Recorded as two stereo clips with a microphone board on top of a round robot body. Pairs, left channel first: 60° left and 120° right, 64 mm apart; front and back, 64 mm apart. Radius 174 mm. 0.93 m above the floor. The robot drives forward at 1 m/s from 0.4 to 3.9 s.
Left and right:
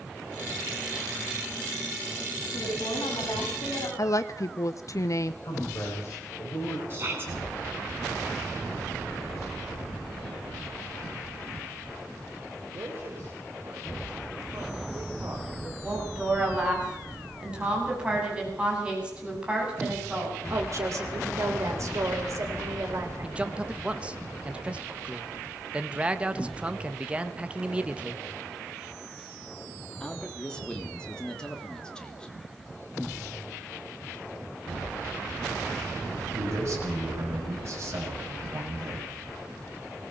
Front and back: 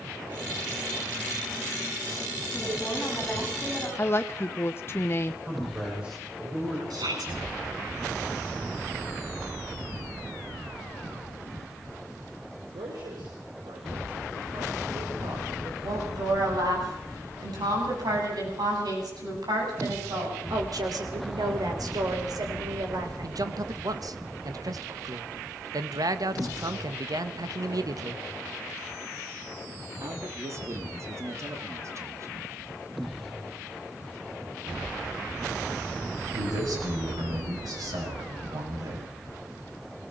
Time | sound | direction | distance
2.5 | a woman speaking | 70° left | 7 m
4.0 | a woman speaking | 45° left | 0.8 m
5.4 | a man speaking | 105° left | 7 m
6.9 | a shout | 175° right | 8.5 m
12.7 | a man speaking | 175° right | 4 m
15.8 | a woman speaking | 165° left | 9.5 m
20.5 | a woman speaking | 160° right | 3.5 m
23.2 | a man speaking | 170° left | 1.7 m
30.0 | a man speaking | 140° left | 3 m
36.3 | a man speaking | 165° right | 7.5 m